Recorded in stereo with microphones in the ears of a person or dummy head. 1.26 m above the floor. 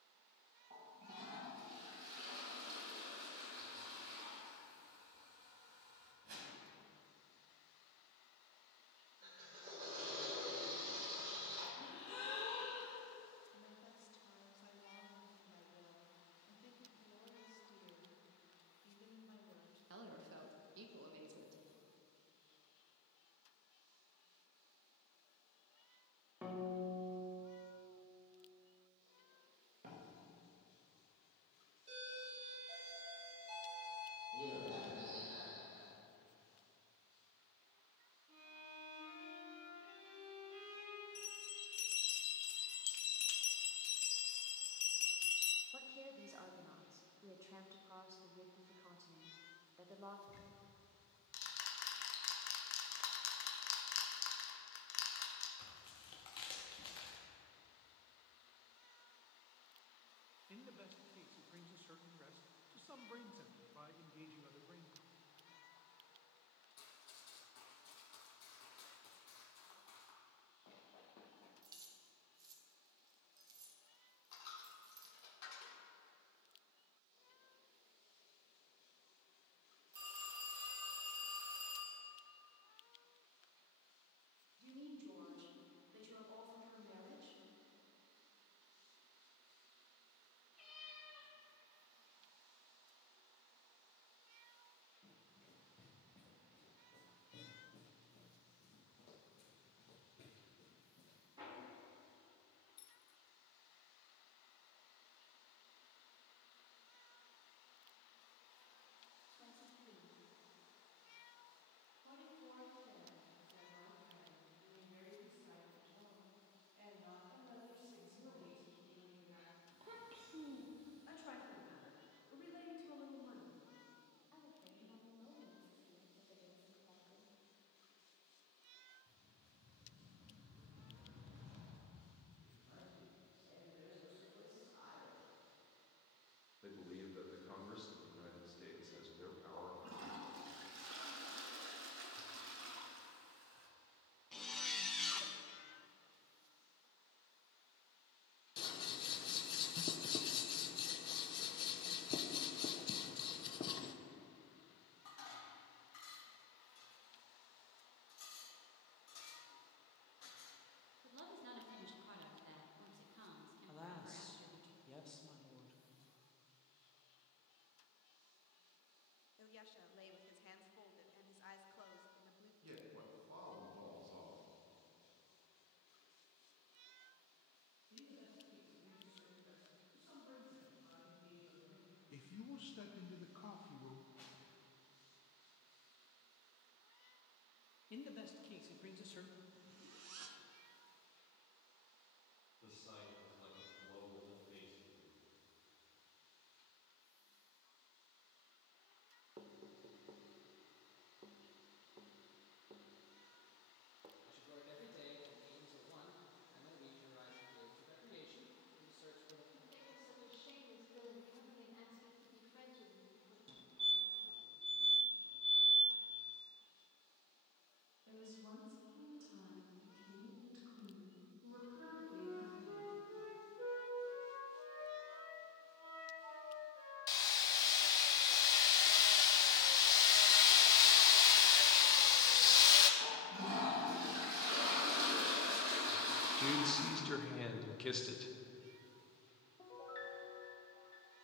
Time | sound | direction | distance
0.7 | a toilet flushing | 45° right (ahead or behind) | 3.5 m
6.2 | a whoosh | 50° right (ahead or behind) | 1.6 m
9.2 | a drill | 50° right (ahead or behind) | 3 m
11.8 | a gasp | 35° left (ahead or behind) | 2.5 m
13.5 | a woman speaking | 60° left (ahead or behind) | 1.5 m
19.9 | a woman speaking | 70° right (ahead or behind) | 0.7 m
26.4 | a guitar | 10° right (ahead or behind) | 1.3 m
29.8 | a door slam | 40° right (ahead or behind) | 1.4 m
31.9 | a doorbell | 40° right (ahead or behind) | 2.0 m
38.3 | a violin | 30° right (ahead or behind) | 3 m
41.1 | a bell | 80° left | 0.8 m
45.7 | a woman speaking | 15° right (ahead or behind) | 0.7 m
50.3 | ticking | 65° left (ahead or behind) | 0.9 m
55.6 | tearing paper | 25° left (ahead or behind) | 1.1 m
60.5 | a man speaking | 10° right (ahead or behind) | 0.5 m
66.8 | running footsteps | 55° left (ahead or behind) | 3 m
71.6 | keys jangling | 20° right (ahead or behind) | 0.5 m
74.3 | a dropped coin | 60° left (ahead or behind) | 1.8 m
79.9 | a phone ringing | 20° right (ahead or behind) | 2.5 m
84.6 | a woman speaking | 60° right (ahead or behind) | 1.9 m
90.5 | a cat meowing | centre (ahead or behind) | 1.6 m
95.0 | running footsteps | 5° right (ahead or behind) | 1.7 m
101.4 | hammering | 20° right (ahead or behind) | 2 m
102.8 | keys jangling | 60° left (ahead or behind) | 0.6 m
109.3 | a woman speaking | 15° left (ahead or behind) | 2.5 m
112.0 | a woman speaking | 50° right (ahead or behind) | 2.5 m
117.9 | a woman speaking | 80° right | 2.5 m
119.7 | a child speaking | 35° right (ahead or behind) | 0.6 m
121.1 | a woman speaking | 50° left (ahead or behind) | 1.9 m
124.3 | a woman speaking | 15° left (ahead or behind) | 2.5 m
129.1 | a rattle | 40° right (ahead or behind) | 1.7 m
132.4 | a man speaking | 55° right (ahead or behind) | 3.5 m
136.6 | a man speaking | centre (ahead or behind) | 1.3 m
139.6 | a toilet flushing | 60° right (ahead or behind) | 0.8 m
144.3 | a zipper | 5° left (ahead or behind) | 0.6 m
148.6 | scissors | 30° left (ahead or behind) | 0.6 m
155.1 | dishes clattering | 80° left | 2.5 m
161.0 | a woman speaking | 60° right (ahead or behind) | 0.8 m
163.7 | a woman speaking | 5° left (ahead or behind) | 0.9 m
169.4 | a woman speaking | 65° left (ahead or behind) | 0.8 m
172.6 | a man speaking | 80° right | 1.4 m
177.9 | a man speaking | 75° right (ahead or behind) | 2.5 m
182.1 | a man speaking | 55° left (ahead or behind) | 0.6 m
184.1 | a whoosh | 10° left (ahead or behind) | 1.5 m
187.9 | a man speaking | 35° left (ahead or behind) | 0.6 m
189.5 | a zipper | 75° right (ahead or behind) | 0.6 m
192.6 | a man speaking | 60° left (ahead or behind) | 2 m
199.4 | knocking | 35° right (ahead or behind) | 0.6 m
204.2 | a man speaking | 60° left (ahead or behind) | 1.1 m
209.5 | a woman speaking | 25° left (ahead or behind) | 1.6 m
213.5 | a fire alarm | 30° right (ahead or behind) | 1.2 m
218.1 | a woman speaking | 70° right (ahead or behind) | 3 m
221.8 | a flute | 20° right (ahead or behind) | 1.1 m
227.1 | hammering | 20° left (ahead or behind) | 0.6 m
233.0 | a toilet flushing | 75° right (ahead or behind) | 3.5 m
236.4 | a man speaking | 5° left (ahead or behind) | 0.7 m
239.6 | a piano | 25° left (ahead or behind) | 0.9 m